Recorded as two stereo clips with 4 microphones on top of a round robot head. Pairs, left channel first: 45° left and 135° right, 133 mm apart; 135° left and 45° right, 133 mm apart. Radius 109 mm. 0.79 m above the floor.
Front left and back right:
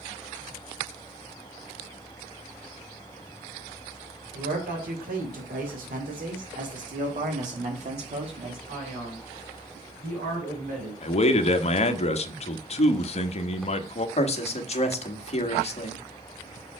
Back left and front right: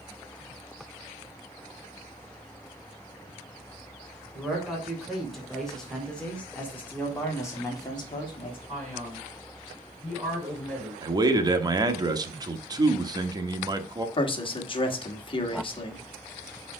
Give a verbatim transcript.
The work ought to cling to Blaze's fantasies as the steel bar in the cement fence post makes high on. The art of medic. I waited at my address until two, thinking he might call. Persis addressed him furiously.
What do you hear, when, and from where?
4.3 s a man speaking: 130° right, 3.5 m; by 8.6 s straight behind, 1.6 m
8.7 s a man speaking: 145° right, 5.5 m
11.0 s a man speaking: 10° left, 1.0 m
14.2 s a man speaking: 85° left, 1.5 m